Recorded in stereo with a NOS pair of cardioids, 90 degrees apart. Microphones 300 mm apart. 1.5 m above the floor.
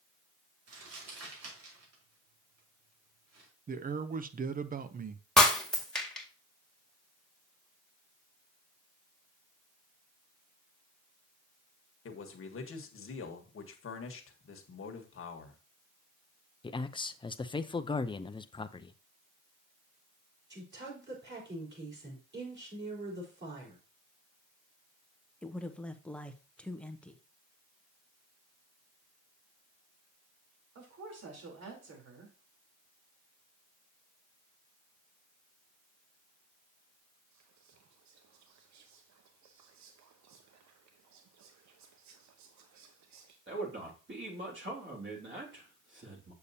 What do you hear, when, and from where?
0.7 s crumpling: 55° right, 3.5 m
3.7 s a man speaking: 30° right, 0.7 m
5.4 s breaking glass: straight ahead, 2.0 m
12.1 s a man speaking: 45° left, 1.5 m
16.6 s a man speaking: 15° left, 0.5 m
20.5 s a woman speaking: 40° right, 4.5 m
25.4 s a man speaking: 5° left, 0.8 m
30.8 s a woman speaking: 55° right, 3.5 m
37.3 s whispering: 70° right, 0.9 m
43.5 s a man speaking: 40° right, 3.5 m